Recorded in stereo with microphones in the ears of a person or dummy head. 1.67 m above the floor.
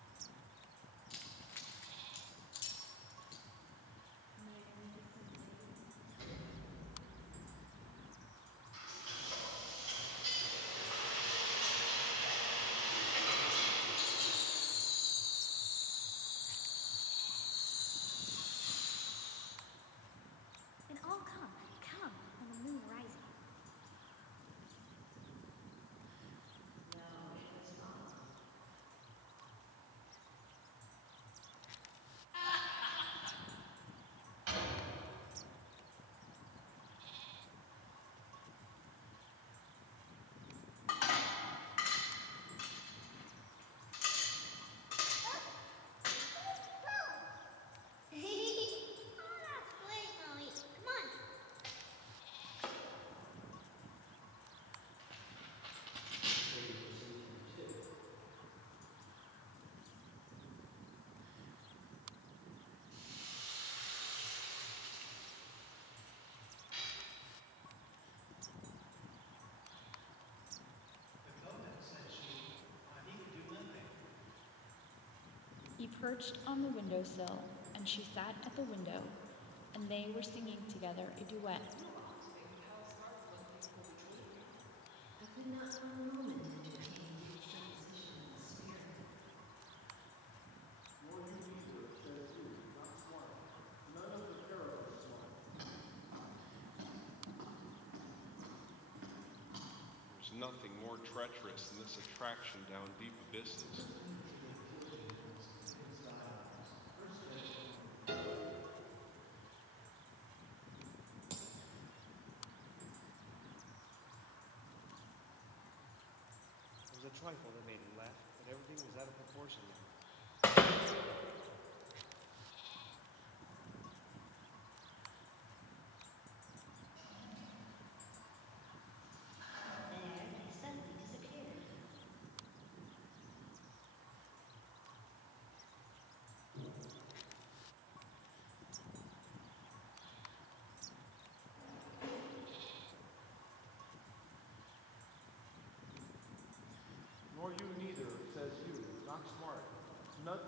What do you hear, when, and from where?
1.1 s keys jangling: 5° left (ahead or behind), 0.9 m; by 3.5 s 25° left (ahead or behind), 1.1 m
4.4 s a woman speaking: 30° right (ahead or behind), 2.5 m
6.2 s an explosion: 85° right, 6 m
8.7 s frying: 75° right (ahead or behind), 6 m
14.0 s laughter: 50° left (ahead or behind), 0.6 m
20.9 s a woman speaking: 40° left (ahead or behind), 0.7 m
26.8 s a woman speaking: 70° right (ahead or behind), 4.5 m
32.3 s laughter: 40° left (ahead or behind), 1.7 m
34.5 s a door slam: 80° right, 6.5 m
40.9 s dishes clattering: 40° left (ahead or behind), 1.1 m
45.2 s a child speaking: centre (ahead or behind), 1.1 m
51.6 s chopping: centre (ahead or behind), 1.9 m
55.0 s tearing paper: 20° right (ahead or behind), 1.2 m
56.5 s a man speaking: 35° right (ahead or behind), 2.5 m
62.9 s frying: 50° right (ahead or behind), 3.5 m
66.7 s cutlery clinking: 25° right (ahead or behind), 6 m
71.2 s a man speaking: 5° right (ahead or behind), 5 m
75.8 s a woman speaking: 35° left (ahead or behind), 0.8 m
81.7 s a woman speaking: 55° right (ahead or behind), 3.5 m
85.2 s a woman speaking: 40° right (ahead or behind), 2.5 m
91.0 s a man speaking: 45° left (ahead or behind), 1.6 m
95.5 s footsteps: 75° right (ahead or behind), 6.5 m; by 99.7 s 65° right (ahead or behind), 6 m
100.1 s a man speaking: 5° left (ahead or behind), 0.9 m
103.6 s a man speaking: 85° right, 4.5 m
108.1 s a piano: 45° right (ahead or behind), 3 m
111.3 s a dropped coin: 35° right (ahead or behind), 1.3 m
116.9 s a man speaking: 15° right (ahead or behind), 0.9 m
120.4 s a door slam: 10° left (ahead or behind), 0.6 m
127.0 s a toilet flushing: 80° right, 5.5 m
129.9 s a woman speaking: 5° right (ahead or behind), 3 m
136.5 s breathing: 60° right (ahead or behind), 5.5 m
141.5 s a drawer: 15° left (ahead or behind), 4 m
147.3 s a man speaking: centre (ahead or behind), 1.3 m